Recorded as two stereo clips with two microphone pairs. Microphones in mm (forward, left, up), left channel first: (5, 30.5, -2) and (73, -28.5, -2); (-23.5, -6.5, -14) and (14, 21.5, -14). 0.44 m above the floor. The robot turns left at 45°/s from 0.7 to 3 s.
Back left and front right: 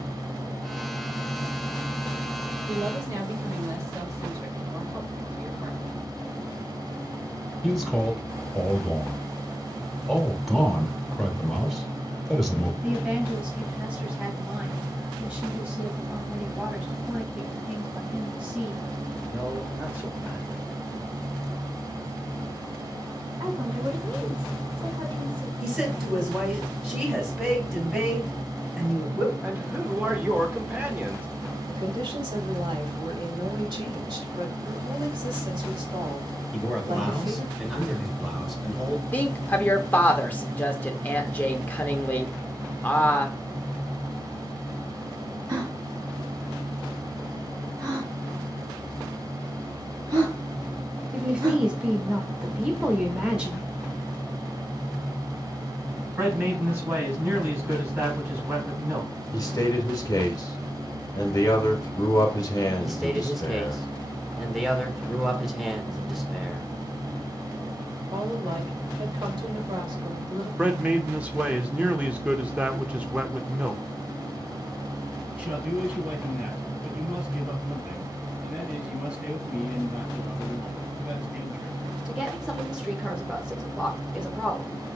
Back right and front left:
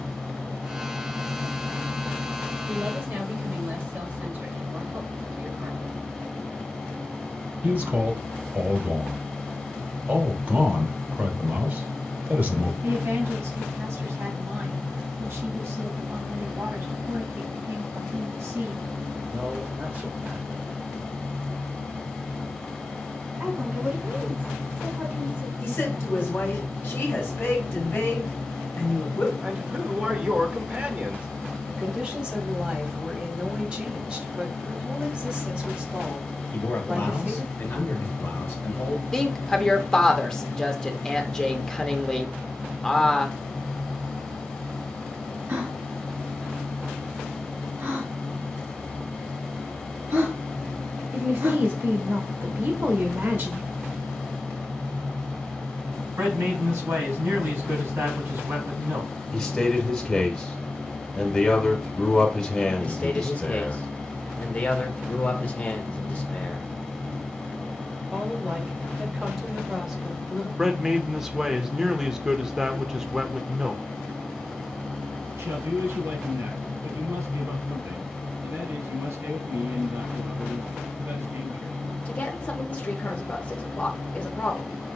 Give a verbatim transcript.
Your love is now becoming less self-centered and more helpful for your partner. He is called All Gone. All gone, cried the mouse. That is the most... The evangelist your pastors had in mind, when she who sailed upon many waters before it became a human sea. No, not so bad. I wonder what it means. So how can he say? He said to his wife, she has begged and begged, and you will. And who are your companions? The conditions of your life were in no way changed, but your whole existence was stalled. He wore a blouse, like a and underneath blouse, and whole... Think of your father, suggested Aunt Jane cunningly. Ah. If you think he's being enough of the people, you imagine. Bread made in this way is nearly as good as that which is wet with milk. He stated his case, and the other threw up his hands He stated his case, and the other threw up his hands in despair. All alike had come to Nebraska. Little bread made in this way is nearly as good as that which is wet with milk. You shall do as you like in that, but you must give up one thing, and that is you must stay with me and not with other women. That is being true. To get in some of the streetcars about six o'clock is a problem.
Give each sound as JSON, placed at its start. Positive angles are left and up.
{"t": 2.7, "sound": "a woman speaking", "azimuth_deg": 15, "distance_m": 2.0}
{"t": 7.6, "sound": "a man speaking", "azimuth_deg": 50, "distance_m": 1.5}
{"t": 12.8, "sound": "a woman speaking", "azimuth_deg": 35, "distance_m": 2.0}
{"t": 19.3, "sound": "a man speaking", "azimuth_deg": 15, "distance_m": 1.5}
{"t": 23.4, "sound": "a woman speaking", "azimuth_deg": -20, "distance_m": 3.0}
{"t": 25.6, "sound": "a woman speaking", "azimuth_deg": -120, "distance_m": 2.0}
{"t": 29.4, "sound": "a man speaking", "azimuth_deg": 5, "distance_m": 0.9}
{"t": 31.7, "sound": "a woman speaking", "azimuth_deg": -30, "distance_m": 1.9}
{"t": 36.5, "sound": "a man speaking", "azimuth_deg": -125, "distance_m": 1.7}
{"t": 39.1, "sound": "a woman speaking", "azimuth_deg": 170, "distance_m": 0.8}
{"t": 45.5, "sound": "a gasp", "azimuth_deg": 0, "distance_m": 2.5}
{"t": 51.1, "sound": "a woman speaking", "azimuth_deg": 30, "distance_m": 1.2}
{"t": 56.2, "sound": "a man speaking", "azimuth_deg": 25, "distance_m": 3.5}
{"t": 59.3, "sound": "a man speaking", "azimuth_deg": 145, "distance_m": 1.2}
{"t": 62.8, "sound": "a man speaking", "azimuth_deg": -125, "distance_m": 1.2}
{"t": 68.1, "sound": "a woman speaking", "azimuth_deg": -45, "distance_m": 1.8}
{"t": 70.6, "sound": "a man speaking", "azimuth_deg": -25, "distance_m": 0.7}
{"t": 75.3, "sound": "a man speaking", "azimuth_deg": 30, "distance_m": 3.0}
{"t": 82.0, "sound": "a woman speaking", "azimuth_deg": -115, "distance_m": 1.0}